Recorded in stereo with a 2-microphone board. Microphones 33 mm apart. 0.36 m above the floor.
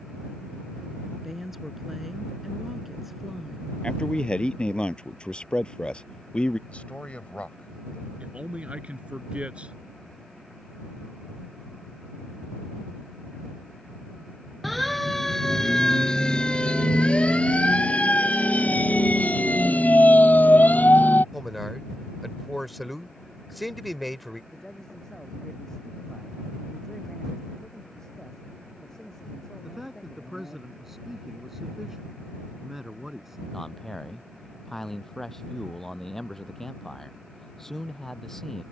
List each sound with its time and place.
1.2 s a woman speaking: 5° right (ahead or behind)
3.8 s a man speaking: 30° left (ahead or behind)
6.7 s a man speaking: 40° left (ahead or behind)
8.2 s a man speaking: 35° right (ahead or behind)
14.6 s a siren: centre (ahead or behind); by 21.2 s 60° left (ahead or behind)
21.3 s a man speaking: centre (ahead or behind)
24.5 s a man speaking: 15° left (ahead or behind)
29.6 s a man speaking: 10° right (ahead or behind)
33.5 s a man speaking: 10° left (ahead or behind)